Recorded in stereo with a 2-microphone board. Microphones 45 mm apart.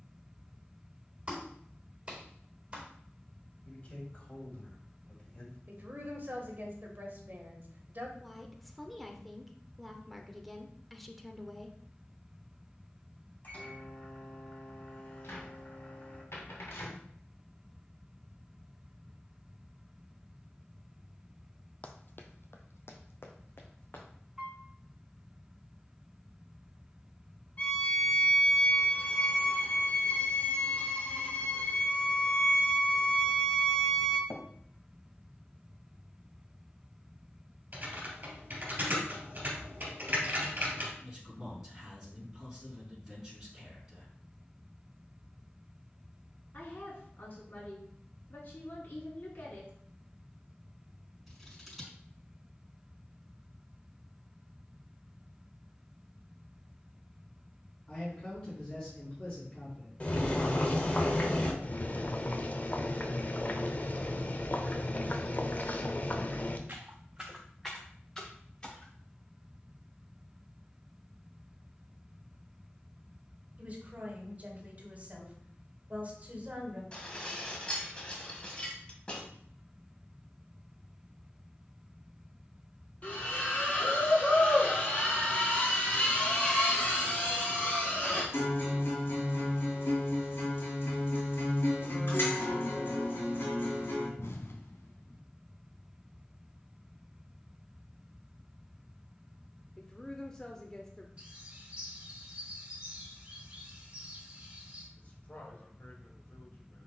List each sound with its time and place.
1.3 s a clap: 25° right (ahead or behind), 3.5 m
3.6 s a man speaking: 30° left (ahead or behind), 3 m
5.7 s a woman speaking: 45° right (ahead or behind), 1.5 m
8.2 s a woman speaking: centre (ahead or behind), 0.8 m
13.4 s a microwave: 40° left (ahead or behind), 3 m
15.2 s a cupboard door: 70° left (ahead or behind), 2.5 m
21.8 s running footsteps: 30° left (ahead or behind), 0.9 m; by 24.1 s 50° left (ahead or behind), 2.5 m
24.4 s a piano: 5° right (ahead or behind), 3.5 m
27.6 s a violin: 35° left (ahead or behind), 1.4 m
34.3 s tapping: 70° left (ahead or behind), 1.2 m
37.7 s typing on a keyboard: 40° right (ahead or behind), 2.5 m
41.0 s a man speaking: 10° right (ahead or behind), 3.5 m
46.5 s a woman speaking: 50° left (ahead or behind), 3.5 m
51.3 s scissors: 5° left (ahead or behind), 4 m
57.9 s a man speaking: 25° left (ahead or behind), 4 m
60.0 s boiling: 35° left (ahead or behind), 1.5 m
61.6 s boiling: 40° left (ahead or behind), 0.7 m
66.7 s footsteps: 40° right (ahead or behind), 1.6 m; by 68.9 s 25° left (ahead or behind), 3.5 m
73.6 s a woman speaking: 35° right (ahead or behind), 1.8 m
76.9 s dishes clattering: 25° left (ahead or behind), 1.5 m
83.0 s a splash: 35° left (ahead or behind), 2.5 m
88.3 s a guitar: 55° left (ahead or behind), 3 m
94.2 s an explosion: 75° left (ahead or behind), 1.1 m
99.8 s a woman speaking: 15° left (ahead or behind), 0.7 m
101.2 s a bird: 25° right (ahead or behind), 1.7 m
105.0 s a man speaking: 40° left (ahead or behind), 2 m